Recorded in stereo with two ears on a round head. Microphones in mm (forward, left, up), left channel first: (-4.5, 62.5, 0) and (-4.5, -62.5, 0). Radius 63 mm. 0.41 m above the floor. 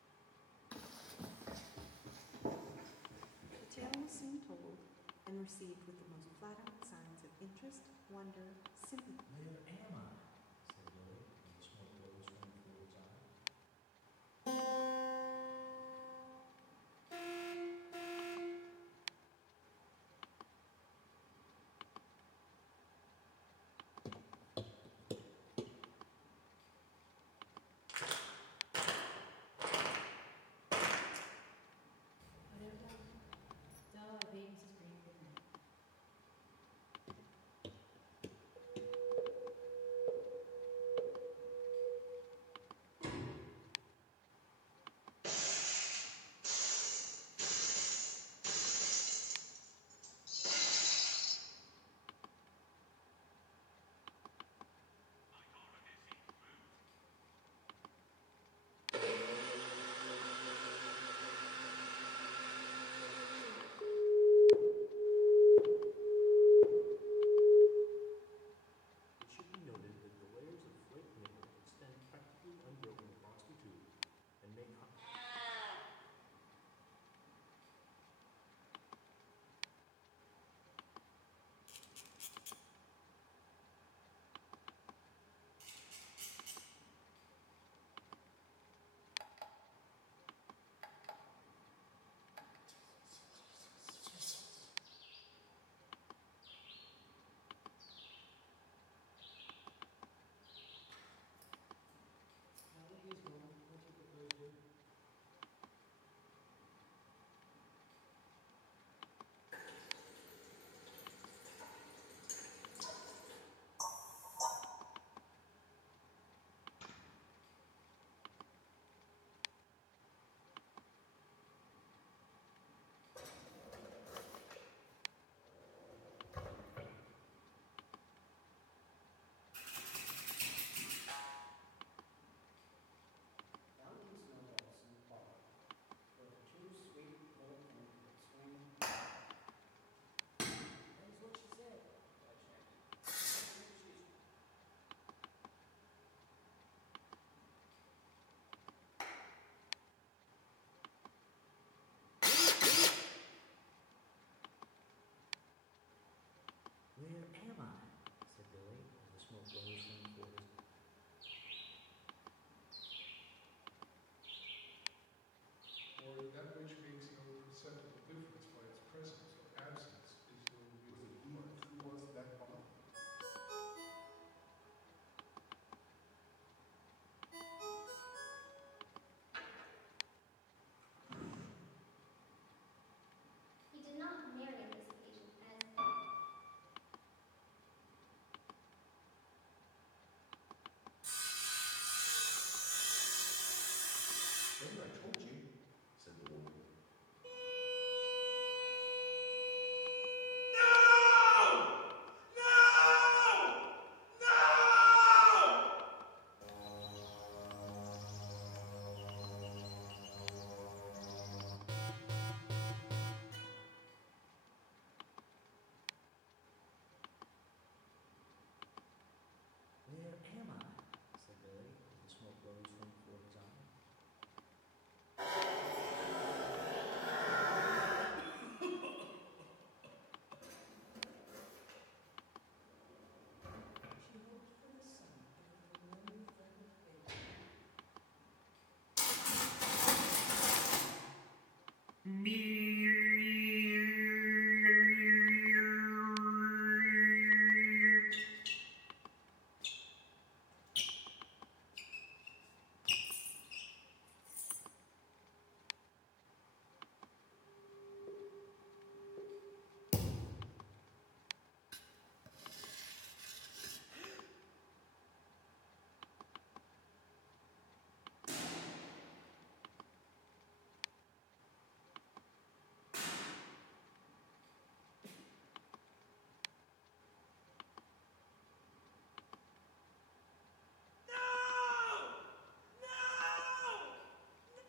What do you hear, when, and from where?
0.7 s running footsteps: 10° left (ahead or behind), 1.0 m; by 4.3 s 80° right, 2 m
3.6 s a woman speaking: 20° left (ahead or behind), 0.8 m
9.3 s a man speaking: 55° left (ahead or behind), 2.5 m
14.5 s a guitar: 60° left (ahead or behind), 2.5 m
17.1 s an alarm: 30° left (ahead or behind), 2.5 m
24.1 s footsteps: 35° left (ahead or behind), 0.7 m; by 25.7 s 50° right (ahead or behind), 0.7 m
27.9 s a crack: 30° right (ahead or behind), 1.2 m
32.2 s a child speaking: 55° left (ahead or behind), 1.4 m
33.9 s a woman speaking: 40° left (ahead or behind), 2.5 m
37.1 s footsteps: 60° right (ahead or behind), 0.9 m; by 38.9 s 55° left (ahead or behind), 0.8 m
38.6 s an alarm: 40° right (ahead or behind), 1.0 m
43.0 s a door slam: 40° right (ahead or behind), 3.5 m
45.2 s breaking glass: 55° right (ahead or behind), 3 m
50.3 s a rattle: 40° left (ahead or behind), 0.6 m
55.3 s whispering: 10° right (ahead or behind), 0.9 m
58.9 s a blender: 35° right (ahead or behind), 0.7 m
63.8 s an alarm: 15° left (ahead or behind), 0.7 m
69.2 s a man speaking: 20° left (ahead or behind), 1.1 m
75.0 s a cat meowing: 40° right (ahead or behind), 1.8 m
81.7 s a camera shutter: 40° left (ahead or behind), 0.6 m
85.6 s a camera shutter: 70° right (ahead or behind), 4 m
89.2 s an alarm clock: 70° right (ahead or behind), 0.8 m
92.7 s whispering: 5° right (ahead or behind), 1.5 m
94.8 s a bird: 75° left (ahead or behind), 4 m
100.9 s scissors: 65° right (ahead or behind), 2.5 m
102.7 s a man speaking: 55° left (ahead or behind), 3.5 m
109.5 s a running tap: 55° left (ahead or behind), 4 m
113.8 s knocking: 5° left (ahead or behind), 1.6 m
116.8 s snoring: 55° left (ahead or behind), 2.5 m
123.2 s a drawer: 20° left (ahead or behind), 3.5 m
129.5 s scissors: 60° right (ahead or behind), 5 m
131.1 s a snare drum: 60° right (ahead or behind), 1.3 m
133.8 s a man speaking: 55° right (ahead or behind), 4 m
138.8 s hammering: 10° right (ahead or behind), 4.5 m
140.9 s a man speaking: 30° left (ahead or behind), 3.5 m
143.0 s tearing paper: 30° left (ahead or behind), 2 m
149.0 s a clap: 30° left (ahead or behind), 1.9 m
152.2 s a drill: 30° left (ahead or behind), 0.5 m
157.0 s a man speaking: 15° right (ahead or behind), 1.0 m
159.4 s a bird: 25° right (ahead or behind), 1.4 m
166.0 s a man speaking: 70° left (ahead or behind), 3.5 m
170.9 s a man speaking: 30° left (ahead or behind), 3 m
172.9 s a ringtone: 80° right, 2 m
179.3 s a drawer: 35° right (ahead or behind), 1.5 m
183.7 s a woman speaking: 30° right (ahead or behind), 5 m
185.8 s a piano: 50° right (ahead or behind), 5 m
191.0 s sawing: 35° right (ahead or behind), 4.5 m
194.6 s a man speaking: 25° left (ahead or behind), 5 m
197.2 s a violin: 40° right (ahead or behind), 1.4 m
200.5 s a scream: 30° left (ahead or behind), 4.5 m
206.4 s a bird: 60° left (ahead or behind), 0.6 m
211.7 s an alarm: 35° right (ahead or behind), 0.8 m
213.3 s a guitar: 20° left (ahead or behind), 4.5 m
219.9 s a man speaking: 35° right (ahead or behind), 1.4 m
225.2 s a zipper: 25° right (ahead or behind), 4 m
228.2 s a cough: 65° right (ahead or behind), 2.5 m
230.4 s a drawer: 25° right (ahead or behind), 2.5 m
234.0 s a woman speaking: 65° right (ahead or behind), 4 m
237.1 s a gunshot: 35° right (ahead or behind), 3.5 m
239.0 s crumpling: 30° left (ahead or behind), 1.6 m
242.1 s singing: 10° right (ahead or behind), 1.1 m
248.1 s a squeak: 60° left (ahead or behind), 0.7 m
253.0 s keys jangling: 20° left (ahead or behind), 0.8 m
257.3 s an alarm: 5° right (ahead or behind), 1.5 m
259.9 s a thud: 55° left (ahead or behind), 1.6 m
261.7 s writing: 25° right (ahead or behind), 0.5 m
263.9 s a gasp: 15° right (ahead or behind), 0.7 m
268.3 s a pop: 55° right (ahead or behind), 5 m
275.0 s a snare drum: 55° right (ahead or behind), 3 m
281.1 s a scream: 20° right (ahead or behind), 1.5 m